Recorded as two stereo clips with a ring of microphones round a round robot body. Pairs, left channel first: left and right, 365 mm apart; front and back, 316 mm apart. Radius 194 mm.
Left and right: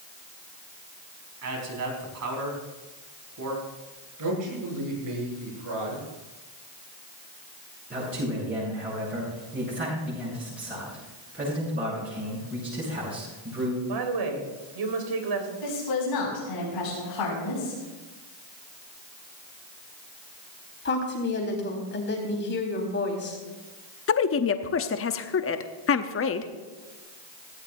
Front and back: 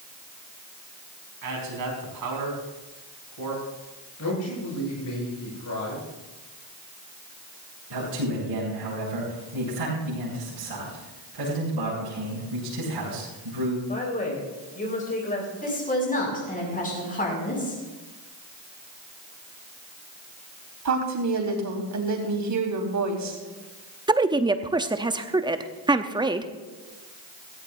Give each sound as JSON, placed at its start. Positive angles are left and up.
{"t": 1.4, "sound": "a man speaking", "azimuth_deg": -140, "distance_m": 4.0}
{"t": 4.2, "sound": "a man speaking", "azimuth_deg": -50, "distance_m": 8.5}
{"t": 7.9, "sound": "a man speaking", "azimuth_deg": -155, "distance_m": 7.5}
{"t": 13.9, "sound": "a woman speaking", "azimuth_deg": -70, "distance_m": 3.0}
{"t": 15.6, "sound": "a woman speaking", "azimuth_deg": 65, "distance_m": 5.5}
{"t": 20.9, "sound": "a woman speaking", "azimuth_deg": 150, "distance_m": 4.0}
{"t": 24.1, "sound": "a woman speaking", "azimuth_deg": 110, "distance_m": 0.9}